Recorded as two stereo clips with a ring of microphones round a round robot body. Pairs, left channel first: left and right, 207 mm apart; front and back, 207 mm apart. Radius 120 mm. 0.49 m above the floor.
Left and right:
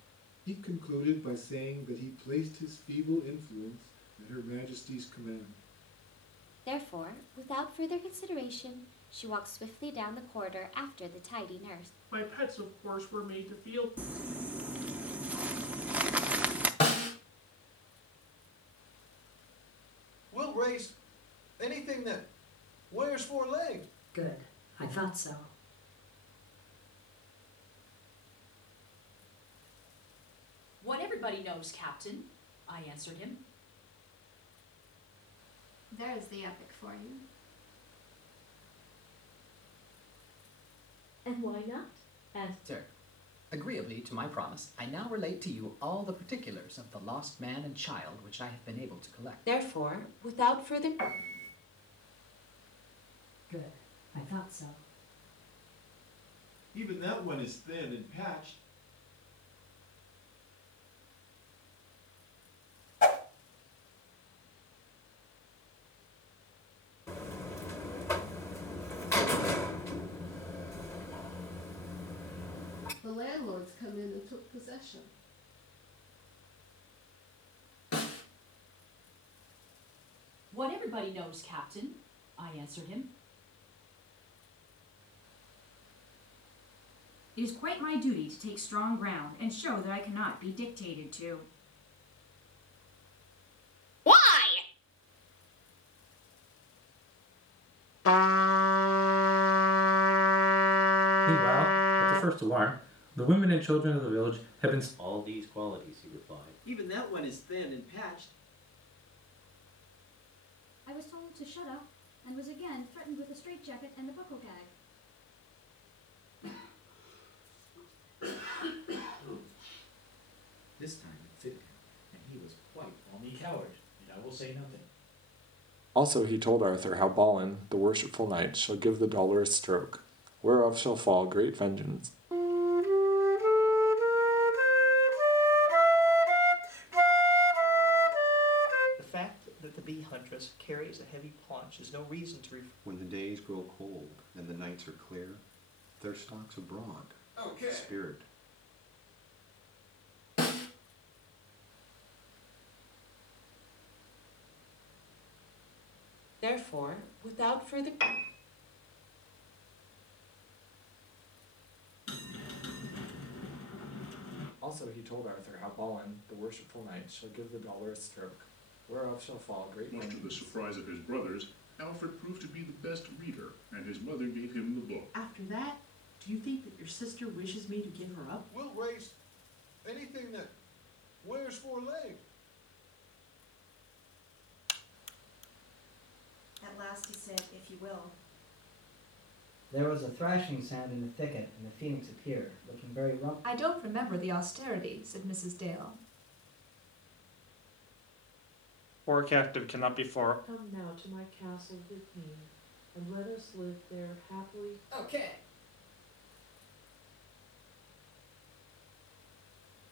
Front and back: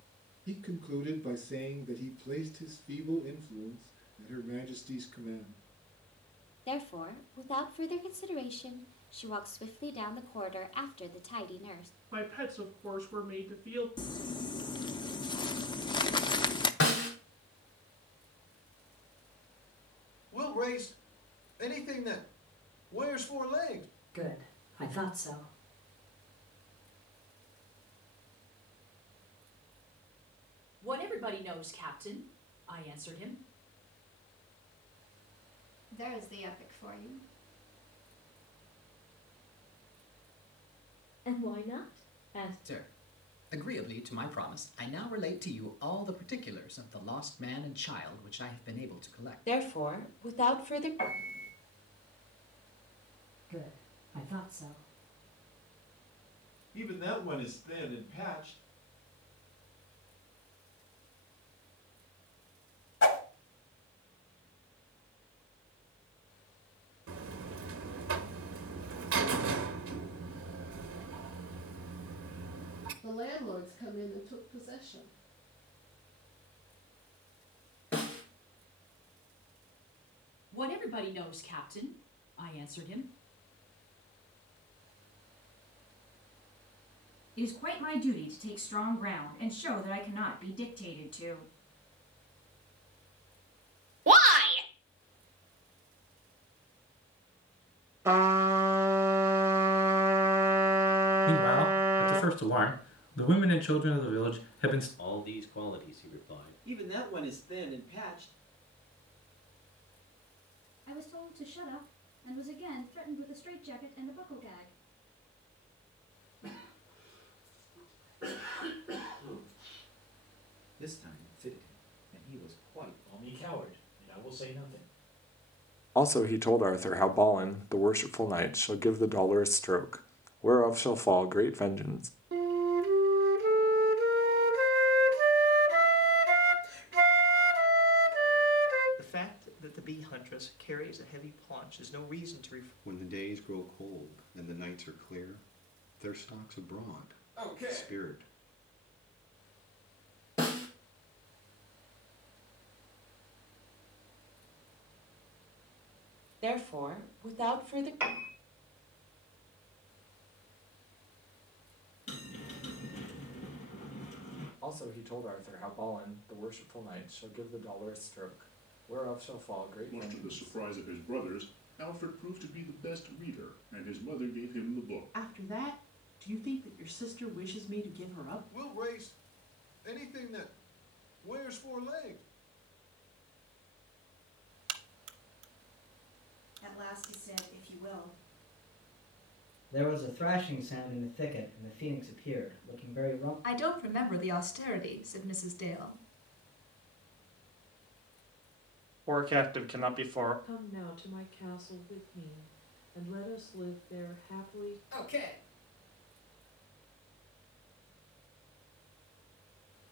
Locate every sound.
0.5 s a man speaking: 110° left, 5 m
6.7 s a woman speaking: 45° left, 1.2 m
12.1 s a woman speaking: 105° left, 5.5 m
14.0 s crumpling: 20° right, 0.6 m
16.8 s a snare drum: 25° left, 2.5 m
20.3 s a man speaking: 40° left, 2 m
24.1 s a woman speaking: 90° left, 6 m
30.8 s a woman speaking: 105° left, 2.0 m
35.9 s a woman speaking: 65° left, 4 m
41.2 s a woman speaking: 45° left, 1.2 m
42.6 s a man speaking: 10° left, 2 m
49.5 s a woman speaking: 50° left, 1.6 m
51.0 s a piano: 65° left, 4.5 m
53.5 s a woman speaking: 110° left, 4 m
56.7 s a man speaking: 60° left, 4 m
63.0 s a whoosh: 35° left, 1.2 m
67.1 s a buzzer: 165° left, 0.9 m
73.0 s a woman speaking: 70° left, 3 m
77.9 s a snare drum: 85° left, 3 m
80.5 s a woman speaking: 10° right, 1.7 m
87.4 s a woman speaking: 70° left, 6.5 m
94.1 s a shout: 135° left, 1.5 m
98.0 s a trumpet: 100° left, 0.8 m
101.3 s a man speaking: straight ahead, 3 m
105.0 s a man speaking: 10° right, 1.3 m
106.7 s a man speaking: 75° left, 6.5 m
110.9 s a woman speaking: 75° left, 6.5 m
116.4 s a cough: 95° left, 4.5 m
120.8 s a man speaking: 110° left, 5 m
123.0 s a man speaking: 60° left, 2 m
126.0 s a man speaking: 60° right, 0.7 m
132.3 s a flute: 165° right, 1.2 m
139.0 s a man speaking: 25° left, 1.8 m
142.8 s a man speaking: 10° right, 1.8 m
147.4 s a man speaking: 95° left, 3 m
150.4 s a snare drum: 80° left, 3 m
156.4 s a woman speaking: 120° left, 1.9 m
158.0 s a piano: 100° left, 2 m
162.1 s a bell: 60° left, 1.7 m
164.6 s a man speaking: 75° left, 2.5 m
169.9 s a man speaking: 70° left, 5.5 m
175.1 s a woman speaking: 75° left, 4 m
178.5 s a man speaking: 35° left, 2 m
184.7 s a crack: 150° left, 0.7 m
186.6 s a woman speaking: 60° left, 4.5 m
189.7 s a man speaking: 25° left, 3 m
193.4 s a woman speaking: 10° right, 1.7 m
199.1 s a man speaking: 125° left, 1.1 m
200.4 s a woman speaking: 25° left, 1.8 m
204.9 s a man speaking: 20° left, 3 m